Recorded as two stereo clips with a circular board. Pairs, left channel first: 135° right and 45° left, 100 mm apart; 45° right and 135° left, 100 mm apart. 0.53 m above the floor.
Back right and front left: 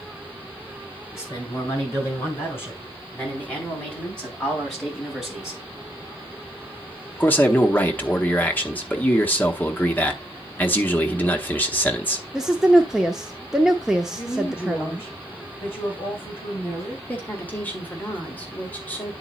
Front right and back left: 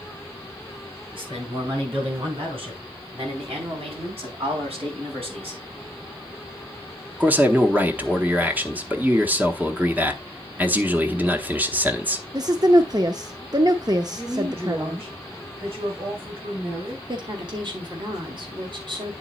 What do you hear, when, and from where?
1.1 s a man speaking: 165° left, 6 m; by 5.6 s 130° left, 4 m
7.2 s a man speaking: straight behind, 0.9 m
12.3 s a woman speaking: 125° left, 0.8 m
14.1 s a woman speaking: 155° left, 7 m
17.1 s a woman speaking: 155° left, 1.7 m